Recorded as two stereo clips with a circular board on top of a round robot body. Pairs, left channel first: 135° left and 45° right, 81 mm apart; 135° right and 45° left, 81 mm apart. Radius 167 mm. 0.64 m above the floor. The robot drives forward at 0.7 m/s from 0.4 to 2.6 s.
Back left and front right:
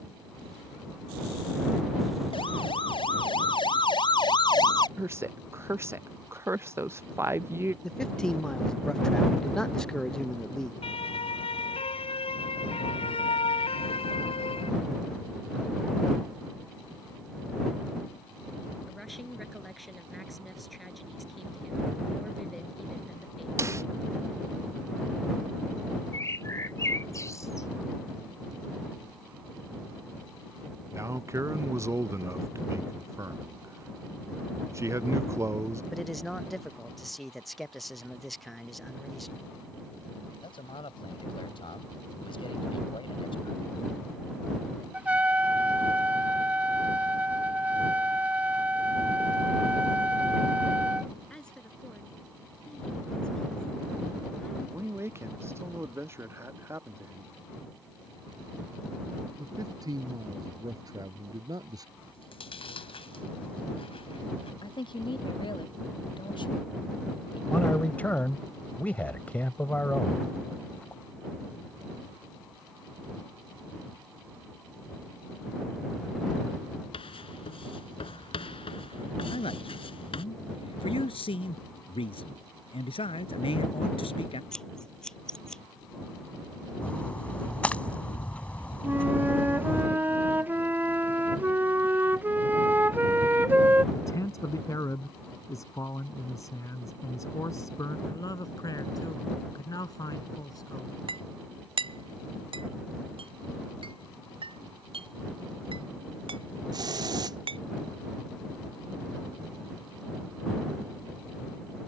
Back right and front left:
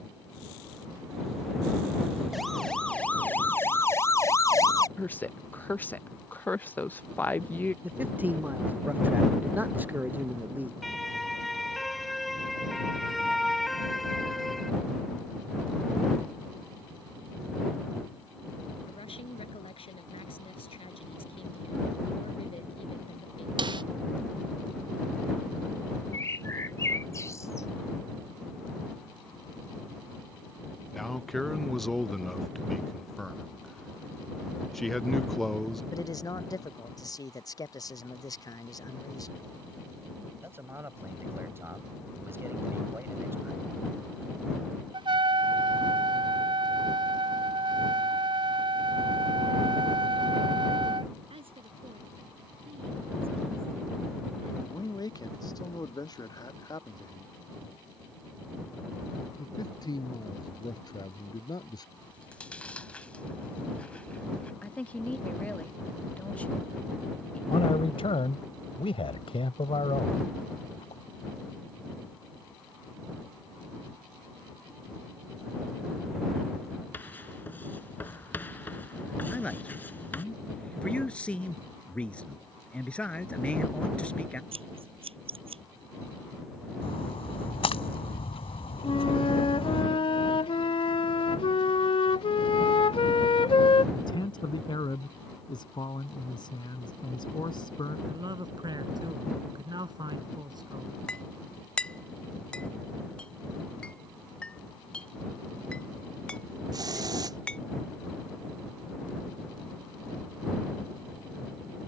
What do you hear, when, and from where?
2.3 s a siren: 135° left; by 4.9 s 175° left
5.0 s a woman speaking: 80° right
7.8 s a man speaking: 65° left
10.8 s a siren: 135° left
18.9 s a woman speaking: 135° right
23.6 s a snare drum: 15° left
26.1 s a bird: straight behind
30.9 s a man speaking: 50° right
35.9 s a man speaking: 135° right
40.4 s a man speaking: 110° left
44.9 s a trumpet: 30° left
51.3 s a woman speaking: 55° left
54.6 s a man speaking: 100° right
59.4 s a man speaking: 90° right
62.0 s chewing: 150° left
64.6 s a woman speaking: 150° left
67.5 s a man speaking: 150° right
76.9 s writing: 155° left
79.3 s a man speaking: 150° left
84.5 s scissors: 50° left
86.8 s a splash: 150° right
88.8 s a flute: 115° right
93.9 s a man speaking: 170° right
98.1 s a man speaking: 85° left
101.1 s a clink: 55° right
106.7 s a hiss: straight ahead